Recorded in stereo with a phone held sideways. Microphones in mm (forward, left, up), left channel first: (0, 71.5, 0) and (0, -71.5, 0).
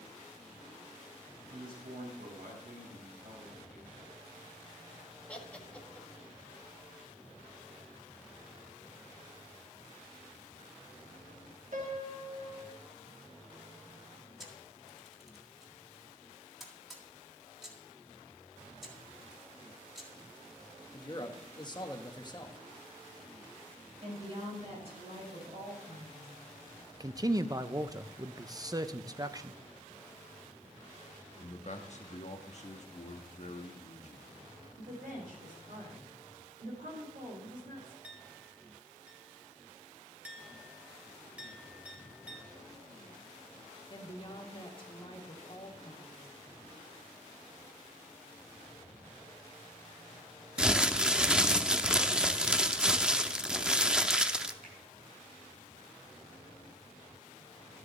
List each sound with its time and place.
1.5 s a man speaking: 80° right, 4.5 m
5.3 s laughter: 10° left (ahead or behind), 1.6 m
11.7 s a piano: 60° right (ahead or behind), 1.7 m
14.4 s a camera shutter: centre (ahead or behind), 1.8 m
20.9 s a man speaking: 30° left (ahead or behind), 1.1 m
24.0 s a woman speaking: 50° right (ahead or behind), 5.5 m
27.0 s a man speaking: 25° right (ahead or behind), 0.6 m
31.4 s a man speaking: 55° left (ahead or behind), 1.3 m
34.8 s a woman speaking: 75° right (ahead or behind), 4 m
38.0 s a clink: 10° right (ahead or behind), 2.5 m
43.9 s a woman speaking: 35° left (ahead or behind), 2 m
50.6 s crumpling: 5° right (ahead or behind), 0.6 m
54.6 s a finger snap: 75° right (ahead or behind), 7 m